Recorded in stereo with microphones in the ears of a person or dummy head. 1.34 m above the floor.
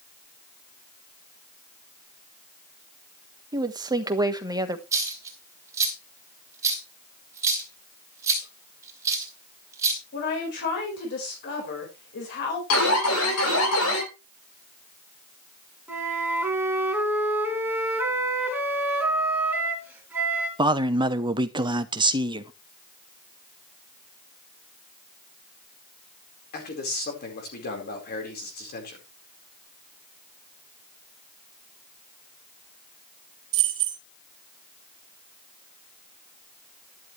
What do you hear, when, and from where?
3.5 s a woman speaking: 10° right (ahead or behind), 1.4 m
4.9 s a dropped coin: 20° right (ahead or behind), 3 m
10.1 s a woman speaking: 60° left (ahead or behind), 5 m
12.7 s an alarm: 75° left (ahead or behind), 4 m
15.9 s a flute: 5° right (ahead or behind), 3 m
20.6 s a man speaking: 15° right (ahead or behind), 0.9 m
26.5 s a man speaking: 55° left (ahead or behind), 4.5 m
33.5 s keys jangling: 70° right (ahead or behind), 1.0 m